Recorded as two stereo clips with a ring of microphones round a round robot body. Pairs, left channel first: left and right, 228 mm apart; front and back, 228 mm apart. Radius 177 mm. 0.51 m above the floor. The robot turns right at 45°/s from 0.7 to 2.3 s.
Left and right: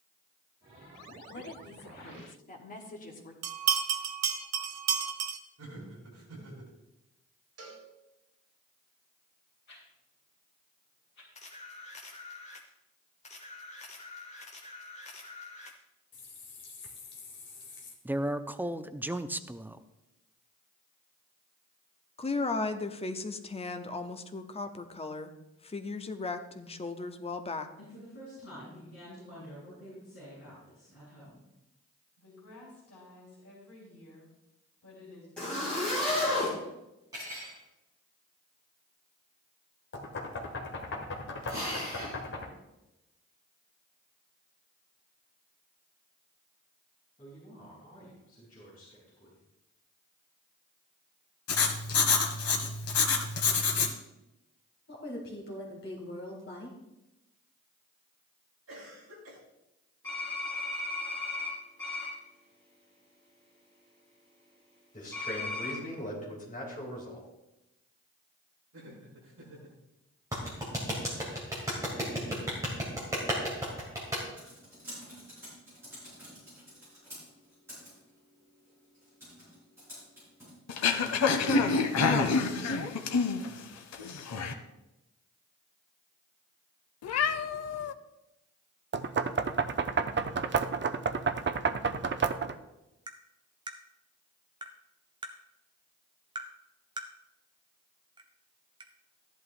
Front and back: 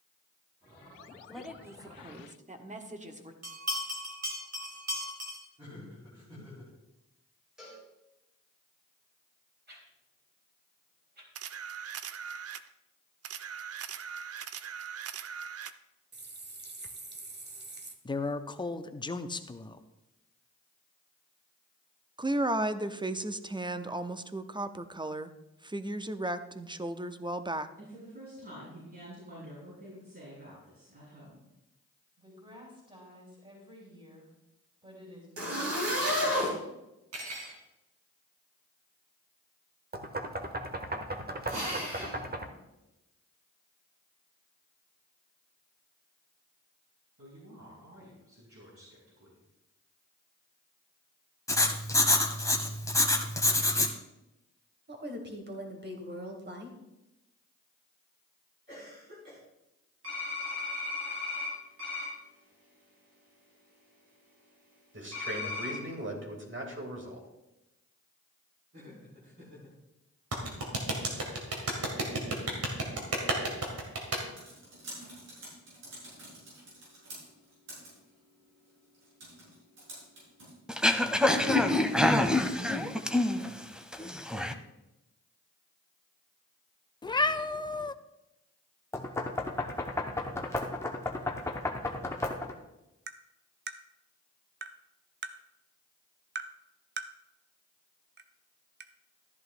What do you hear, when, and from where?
1.3 s a woman speaking: 85° left, 1.6 m; by 3.3 s 130° left, 1.6 m
3.4 s a bell: 115° right, 0.5 m
5.6 s laughter: 105° right, 5 m
7.6 s a cowbell: 90° right, 3 m
9.7 s a whoosh: 135° left, 3.5 m
11.3 s a camera shutter: 155° left, 0.6 m
16.1 s a running tap: 135° left, 1.3 m
18.1 s a man speaking: 20° right, 0.6 m
22.2 s a woman speaking: 125° left, 0.7 m
27.8 s a woman speaking: 135° left, 6.5 m
32.2 s a woman speaking: 120° left, 4.5 m
35.4 s a zipper: 175° left, 3.5 m
37.1 s cutlery clinking: 170° right, 3 m
39.9 s knocking: 130° left, 1.3 m
41.5 s a drill: 170° right, 6.5 m
47.2 s a woman speaking: 160° left, 4.5 m
51.5 s writing: 75° left, 1.7 m
54.9 s a woman speaking: 140° left, 2.5 m
58.7 s a cough: 125° right, 7 m
60.0 s typing on a keyboard: 170° left, 4 m
64.9 s a man speaking: 150° left, 3.5 m
68.7 s laughter: 130° right, 6.5 m
70.3 s a clap: 170° right, 2 m
74.4 s typing on a keyboard: 170° right, 6.5 m
80.7 s throat clearing: 95° left, 0.9 m
87.0 s a cat meowing: 75° left, 0.6 m
88.9 s knocking: 75° right, 0.7 m
93.1 s tapping: 155° right, 0.6 m